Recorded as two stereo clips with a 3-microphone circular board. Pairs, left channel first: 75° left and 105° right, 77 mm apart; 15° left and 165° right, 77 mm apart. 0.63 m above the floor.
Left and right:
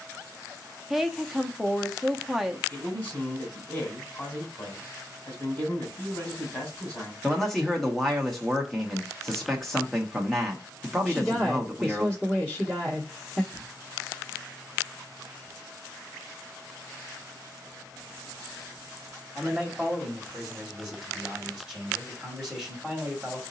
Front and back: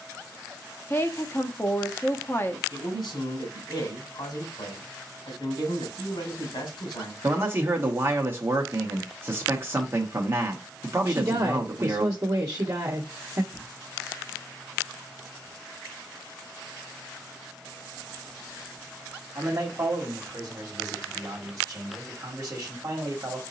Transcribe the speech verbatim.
Kay can come forward so quiet. It will be seen that the egg, positive play, has been given the theoretically best design. So unless he heard the wireless working and suspects something from that, he probably she doesn't died. know that we this are... This was the way she died. On the night following the prisoner's visit to the audience chamber, the conversation finally fell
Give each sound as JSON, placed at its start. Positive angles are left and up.
{"t": 0.9, "sound": "a woman speaking", "azimuth_deg": -20, "distance_m": 0.6}
{"t": 2.7, "sound": "a man speaking", "azimuth_deg": 15, "distance_m": 2.5}
{"t": 7.2, "sound": "a man speaking", "azimuth_deg": 160, "distance_m": 0.8}
{"t": 11.1, "sound": "a woman speaking", "azimuth_deg": 160, "distance_m": 1.0}
{"t": 13.5, "sound": "tearing paper", "azimuth_deg": 50, "distance_m": 1.2}
{"t": 19.4, "sound": "a man speaking", "azimuth_deg": 160, "distance_m": 1.5}